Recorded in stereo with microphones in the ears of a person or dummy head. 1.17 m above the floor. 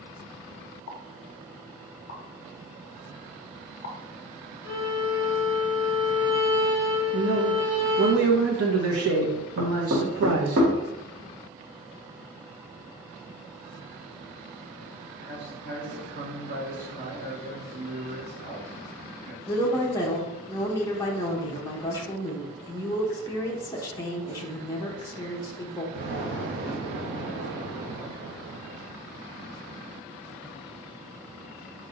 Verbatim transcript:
You know, when we arrived under their shade, to my surprise, little by little, millimeter by millimeter, my bus will move, and you will experience such pain as you have never experienced before.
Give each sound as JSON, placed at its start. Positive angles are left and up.
{"t": 0.9, "sound": "a pop", "side_deg": 50, "distance_m": 0.9}
{"t": 4.6, "sound": "a violin", "side_deg": -15, "distance_m": 1.5}
{"t": 7.1, "sound": "a man speaking", "side_deg": -60, "distance_m": 1.2}
{"t": 9.6, "sound": "knocking", "side_deg": -55, "distance_m": 1.7}
{"t": 15.2, "sound": "a man speaking", "side_deg": -45, "distance_m": 2.0}
{"t": 19.5, "sound": "a woman speaking", "side_deg": 15, "distance_m": 0.8}
{"t": 25.9, "sound": "an explosion", "side_deg": -60, "distance_m": 1.9}